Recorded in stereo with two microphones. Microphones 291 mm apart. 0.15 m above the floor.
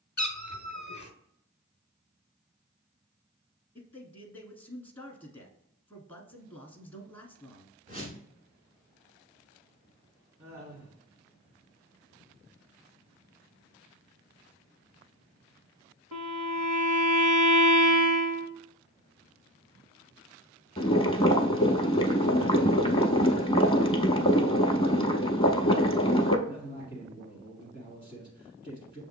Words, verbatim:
If they did, they would soon starve to death, for buds and blossoms don't last long. Uh...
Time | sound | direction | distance
0.2 | a cat meowing | 70° left (ahead or behind) | 0.7 m
3.8 | a man speaking | 5° left (ahead or behind) | 1.3 m
7.9 | a whoosh | 30° right (ahead or behind) | 1.1 m
10.4 | laughter | 10° right (ahead or behind) | 1.5 m
16.1 | a violin | 85° right | 2.0 m
20.8 | boiling | 20° left (ahead or behind) | 0.5 m
26.5 | a man speaking | 35° right (ahead or behind) | 1.5 m